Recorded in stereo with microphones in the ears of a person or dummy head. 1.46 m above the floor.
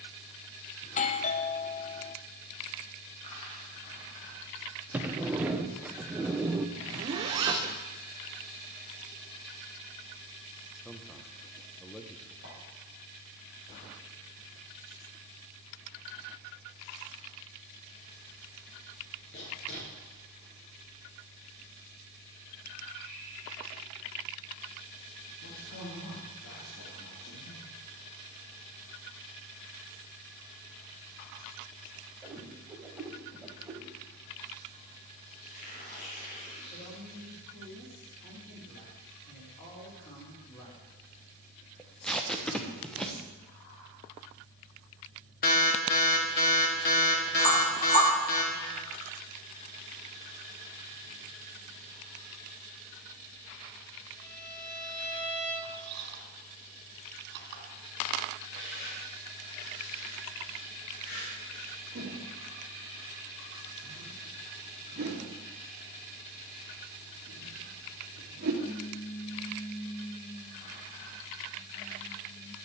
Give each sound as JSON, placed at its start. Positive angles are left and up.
{"t": 0.8, "sound": "a doorbell", "side_deg": 30, "distance_m": 0.5}
{"t": 3.2, "sound": "crushing", "side_deg": 35, "distance_m": 2.0}
{"t": 4.9, "sound": "a sliding door", "side_deg": -10, "distance_m": 0.5}
{"t": 6.8, "sound": "a zipper", "side_deg": -20, "distance_m": 0.5}
{"t": 10.8, "sound": "a man speaking", "side_deg": 0, "distance_m": 0.7}
{"t": 12.4, "sound": "a clink", "side_deg": 85, "distance_m": 6.0}
{"t": 19.3, "sound": "writing", "side_deg": 60, "distance_m": 5.5}
{"t": 25.4, "sound": "a man speaking", "side_deg": 80, "distance_m": 2.5}
{"t": 32.2, "sound": "a whoosh", "side_deg": -5, "distance_m": 1.6}
{"t": 35.4, "sound": "tearing paper", "side_deg": 45, "distance_m": 3.0}
{"t": 36.7, "sound": "a man speaking", "side_deg": 40, "distance_m": 4.0}
{"t": 41.8, "sound": "tape being pulled", "side_deg": 0, "distance_m": 0.8}
{"t": 45.4, "sound": "an alarm", "side_deg": 45, "distance_m": 1.6}
{"t": 47.4, "sound": "knocking", "side_deg": 35, "distance_m": 4.5}
{"t": 54.2, "sound": "a violin", "side_deg": 65, "distance_m": 5.5}
{"t": 55.6, "sound": "a squeak", "side_deg": -55, "distance_m": 3.0}
{"t": 58.5, "sound": "crushing", "side_deg": 55, "distance_m": 2.0}
{"t": 62.0, "sound": "a whoosh", "side_deg": -50, "distance_m": 2.5}
{"t": 68.6, "sound": "a pop", "side_deg": 10, "distance_m": 0.6}